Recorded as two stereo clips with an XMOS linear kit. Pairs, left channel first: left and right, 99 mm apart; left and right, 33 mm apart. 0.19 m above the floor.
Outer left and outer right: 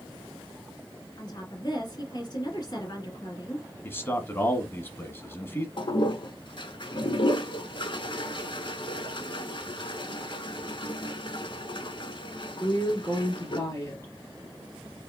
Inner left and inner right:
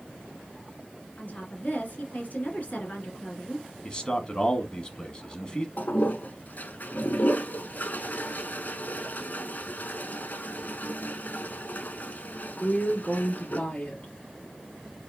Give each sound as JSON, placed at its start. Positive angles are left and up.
{"t": 1.2, "sound": "a woman speaking", "side_deg": 45, "distance_m": 2.0}
{"t": 3.8, "sound": "a man speaking", "side_deg": 25, "distance_m": 1.3}
{"t": 5.8, "sound": "a toilet flushing", "side_deg": 55, "distance_m": 0.6}
{"t": 12.6, "sound": "a woman speaking", "side_deg": 35, "distance_m": 1.8}